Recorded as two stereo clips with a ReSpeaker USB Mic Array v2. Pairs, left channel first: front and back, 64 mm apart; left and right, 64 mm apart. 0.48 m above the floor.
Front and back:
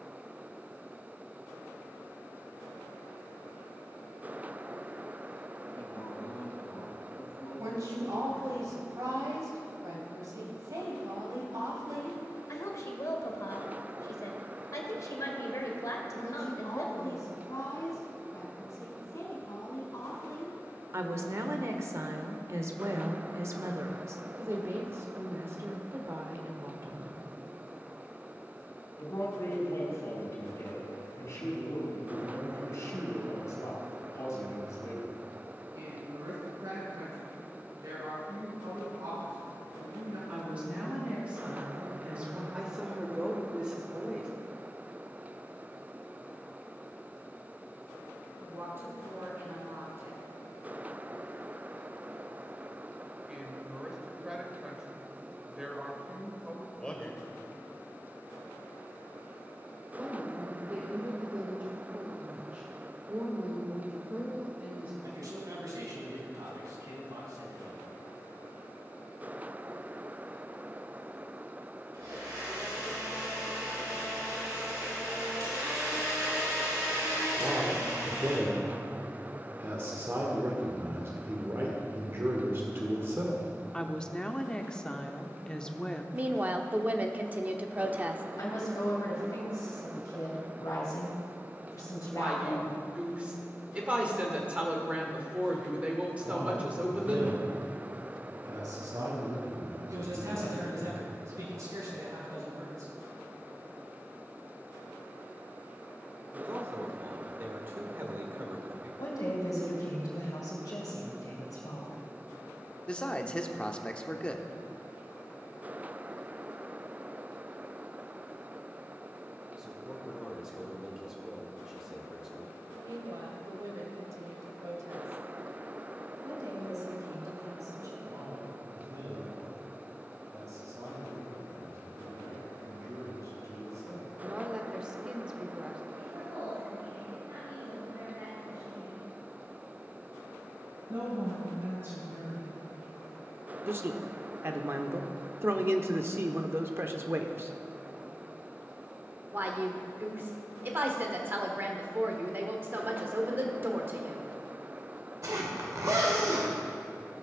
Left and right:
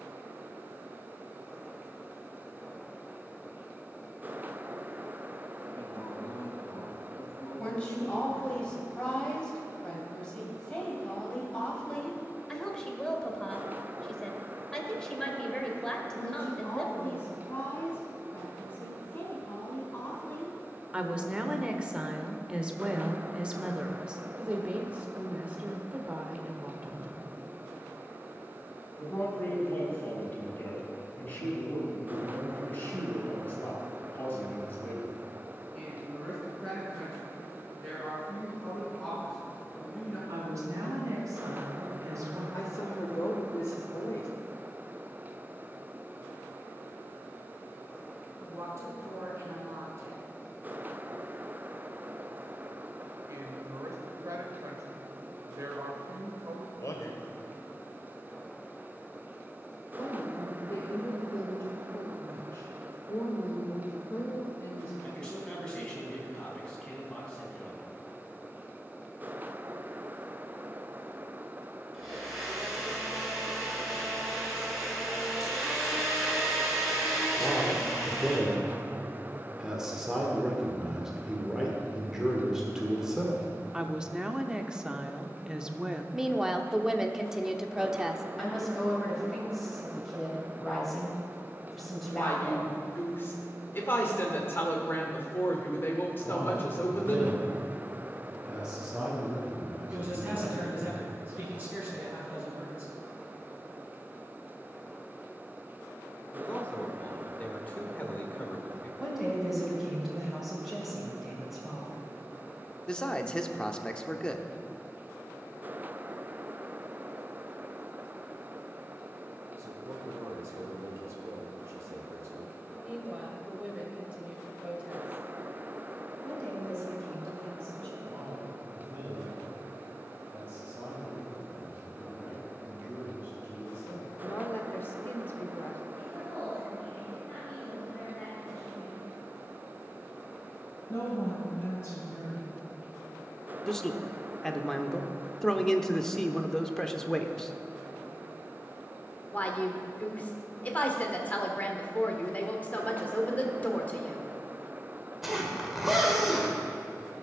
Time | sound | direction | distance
5.7 | a man speaking | 35° left | 3 m
7.6 | a woman speaking | 165° left | 3 m
12.5 | a woman speaking | 15° left | 1.6 m
16.2 | a woman speaking | 35° left | 3.5 m
20.9 | a woman speaking | 155° right | 1.1 m
24.4 | a woman speaking | 145° right | 1.2 m
29.0 | a man speaking | 30° left | 3.5 m
35.7 | a man speaking | 175° left | 5 m
40.3 | a woman speaking | 115° right | 3 m
42.5 | a woman speaking | 110° left | 1.3 m
48.4 | a woman speaking | 130° right | 4 m
53.3 | a man speaking | 100° right | 1.8 m
56.7 | a man speaking | 70° left | 1.7 m
60.0 | a woman speaking | 130° left | 1.4 m
65.0 | a man speaking | 165° left | 3.5 m
71.9 | a blender | 175° right | 5 m
77.4 | a man speaking | 165° right | 1.5 m
83.7 | a woman speaking | 40° right | 0.7 m
86.1 | a woman speaking | 160° right | 0.8 m
88.4 | a woman speaking | 5° left | 2.5 m
92.1 | a woman speaking | 120° left | 1.7 m
96.2 | a man speaking | 165° right | 5 m
99.9 | a man speaking | 155° right | 4.5 m
106.3 | a man speaking | 140° left | 1.5 m
109.0 | a woman speaking | 5° right | 2.5 m
112.9 | a man speaking | 40° left | 0.8 m
119.6 | a man speaking | 105° right | 1.1 m
122.8 | a woman speaking | 155° right | 2 m
126.2 | a woman speaking | 170° left | 5 m
128.1 | a man speaking | 150° right | 5 m
134.2 | a woman speaking | 115° left | 1.0 m
136.0 | a woman speaking | 155° left | 4.5 m
140.9 | a woman speaking | 155° left | 3 m
143.7 | a man speaking | 165° left | 0.8 m
149.3 | a woman speaking | 140° left | 1.2 m
155.2 | a zipper | 175° right | 1.9 m